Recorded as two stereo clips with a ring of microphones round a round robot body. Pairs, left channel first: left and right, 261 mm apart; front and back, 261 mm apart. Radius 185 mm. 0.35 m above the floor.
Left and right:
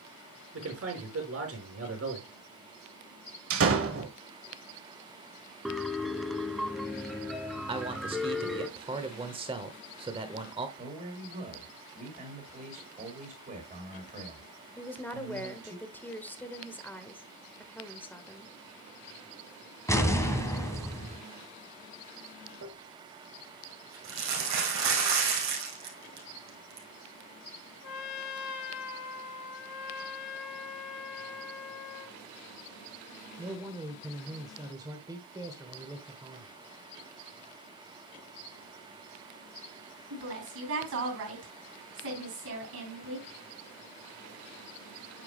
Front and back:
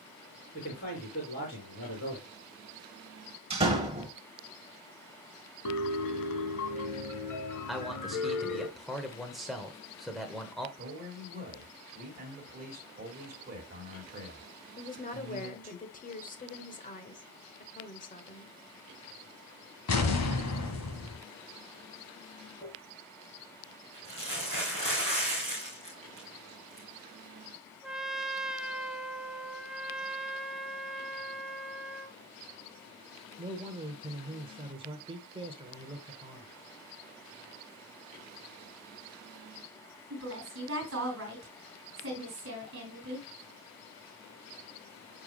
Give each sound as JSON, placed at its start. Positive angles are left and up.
{"t": 0.5, "sound": "a man speaking", "azimuth_deg": -60, "distance_m": 4.5}
{"t": 3.5, "sound": "a door slam", "azimuth_deg": -110, "distance_m": 1.0}
{"t": 5.7, "sound": "a piano", "azimuth_deg": 0, "distance_m": 0.8}
{"t": 7.7, "sound": "a man speaking", "azimuth_deg": -90, "distance_m": 1.0}
{"t": 10.8, "sound": "a man speaking", "azimuth_deg": -140, "distance_m": 1.9}
{"t": 14.8, "sound": "a woman speaking", "azimuth_deg": 15, "distance_m": 1.1}
{"t": 19.9, "sound": "an explosion", "azimuth_deg": 10, "distance_m": 2.0}
{"t": 22.6, "sound": "crumpling", "azimuth_deg": -75, "distance_m": 3.0}
{"t": 27.8, "sound": "a trumpet", "azimuth_deg": 90, "distance_m": 1.0}
{"t": 33.4, "sound": "a man speaking", "azimuth_deg": -145, "distance_m": 1.0}
{"t": 40.1, "sound": "a woman speaking", "azimuth_deg": -130, "distance_m": 3.0}